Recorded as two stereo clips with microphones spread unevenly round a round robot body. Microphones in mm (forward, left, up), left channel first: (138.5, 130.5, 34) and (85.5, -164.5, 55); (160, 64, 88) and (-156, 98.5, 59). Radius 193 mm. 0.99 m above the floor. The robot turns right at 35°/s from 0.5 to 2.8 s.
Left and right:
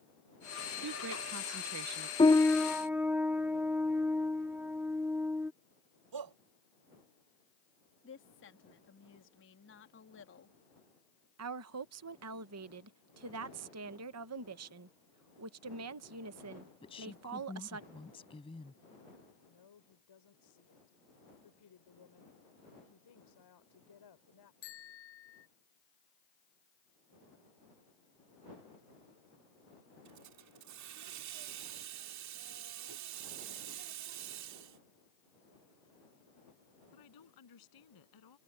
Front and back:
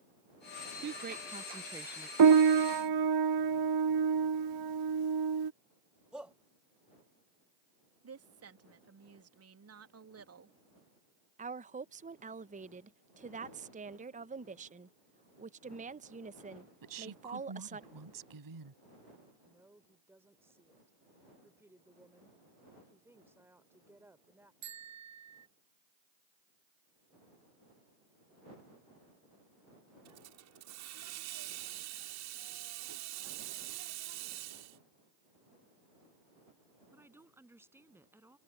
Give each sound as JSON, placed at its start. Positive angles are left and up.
{"t": 0.8, "sound": "a woman speaking", "azimuth_deg": -145}
{"t": 2.2, "sound": "a piano", "azimuth_deg": 160}
{"t": 6.1, "sound": "a shout", "azimuth_deg": -100}
{"t": 8.0, "sound": "a woman speaking", "azimuth_deg": 135}
{"t": 11.4, "sound": "a woman speaking", "azimuth_deg": -130}
{"t": 16.8, "sound": "a woman speaking", "azimuth_deg": 155}
{"t": 19.5, "sound": "a woman speaking", "azimuth_deg": 90}
{"t": 24.6, "sound": "a bicycle bell", "azimuth_deg": 135}
{"t": 30.1, "sound": "a hiss", "azimuth_deg": -145}
{"t": 36.9, "sound": "a woman speaking", "azimuth_deg": 90}